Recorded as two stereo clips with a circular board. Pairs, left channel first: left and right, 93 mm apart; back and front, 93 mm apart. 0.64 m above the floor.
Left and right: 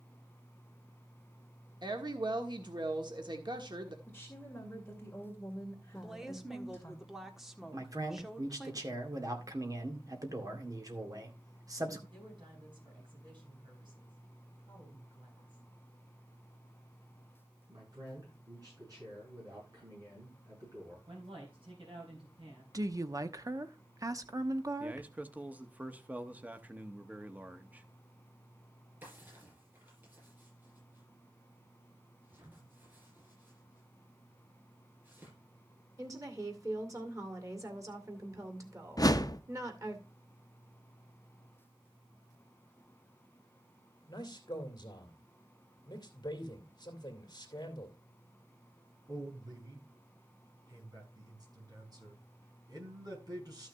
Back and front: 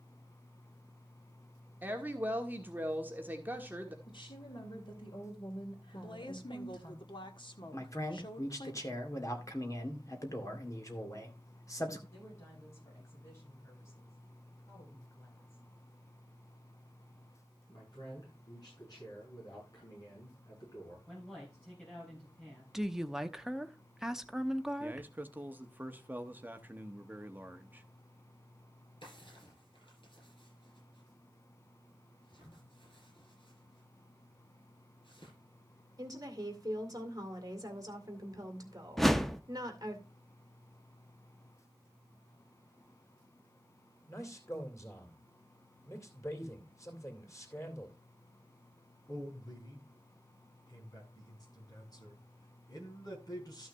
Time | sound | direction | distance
1.8 | a woman speaking | 65° right | 1.5 m
4.0 | a woman speaking | 165° left | 2.5 m
5.9 | a woman speaking | 175° right | 1.5 m
7.7 | a man speaking | 135° right | 2 m
12.1 | a woman speaking | 120° right | 9.5 m
17.7 | a man speaking | 140° right | 7 m
21.1 | a man speaking | 105° right | 4 m
22.7 | a woman speaking | 80° right | 0.7 m
24.8 | a man speaking | 40° right | 0.8 m
29.0 | a drawer | 160° right | 8.5 m
36.0 | a woman speaking | 40° right | 2 m
39.0 | a whoosh | 90° left | 0.6 m
44.1 | a man speaking | 125° left | 2.5 m
49.1 | a man speaking | 135° right | 4.5 m